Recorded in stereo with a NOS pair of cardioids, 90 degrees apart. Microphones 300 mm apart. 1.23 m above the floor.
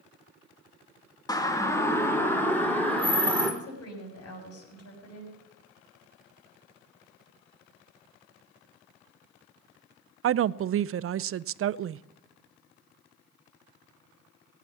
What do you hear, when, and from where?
1.3 s a siren: 15° left, 2 m; by 3.5 s 5° left, 4.5 m
3.6 s a woman speaking: 55° left, 7.5 m
10.2 s a woman speaking: 50° right, 0.5 m